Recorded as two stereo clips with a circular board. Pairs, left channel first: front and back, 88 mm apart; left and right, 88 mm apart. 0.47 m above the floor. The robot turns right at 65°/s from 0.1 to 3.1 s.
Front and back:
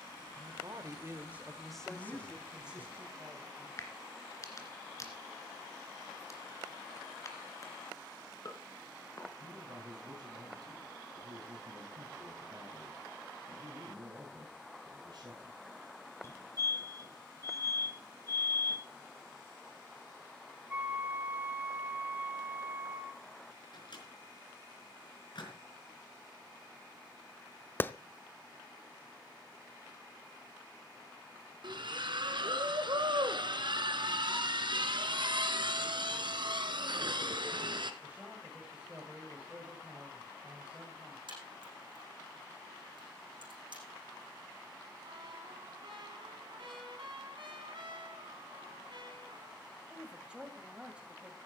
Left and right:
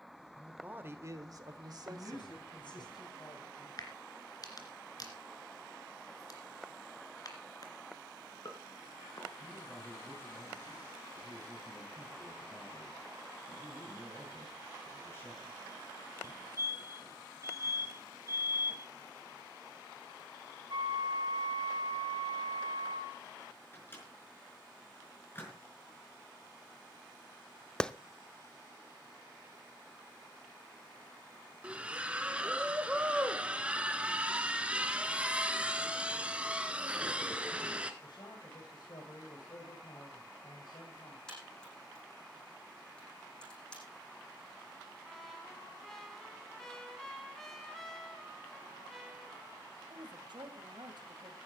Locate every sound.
0.4 s a man speaking: 175° right, 1.5 m; by 2.9 s 15° right, 1.5 m
1.9 s a woman speaking: 50° left, 4 m; by 3.7 s 130° left, 4 m
3.8 s a crack: 50° left, 2.5 m
9.4 s a man speaking: 150° left, 6 m
16.2 s a fire alarm: 50° right, 3 m
20.7 s a flute: 115° right, 2.5 m
23.7 s a microwave: 25° left, 4.5 m
27.8 s a clap: 20° left, 0.5 m
31.6 s a splash: 165° right, 1.0 m
38.0 s a man speaking: 110° left, 2.5 m
41.3 s a crack: 170° left, 8.5 m
45.0 s a trumpet: 175° left, 2.5 m
49.9 s a woman speaking: 105° right, 2.5 m